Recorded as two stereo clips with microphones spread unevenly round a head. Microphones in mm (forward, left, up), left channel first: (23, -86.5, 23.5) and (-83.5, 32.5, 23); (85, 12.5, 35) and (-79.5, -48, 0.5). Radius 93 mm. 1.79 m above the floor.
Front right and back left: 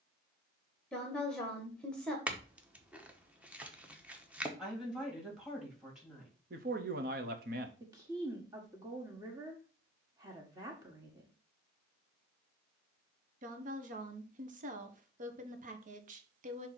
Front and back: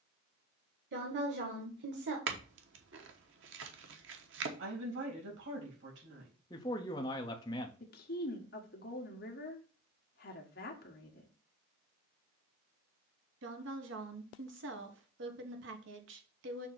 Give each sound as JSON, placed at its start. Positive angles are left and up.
{"t": 0.9, "sound": "a woman speaking", "azimuth_deg": -130, "distance_m": 1.5}
{"t": 2.3, "sound": "a clink", "azimuth_deg": -150, "distance_m": 1.1}
{"t": 4.6, "sound": "a woman speaking", "azimuth_deg": -140, "distance_m": 4.0}
{"t": 6.5, "sound": "a man speaking", "azimuth_deg": 85, "distance_m": 0.9}
{"t": 7.8, "sound": "a woman speaking", "azimuth_deg": 60, "distance_m": 1.5}
{"t": 13.4, "sound": "a woman speaking", "azimuth_deg": 170, "distance_m": 1.2}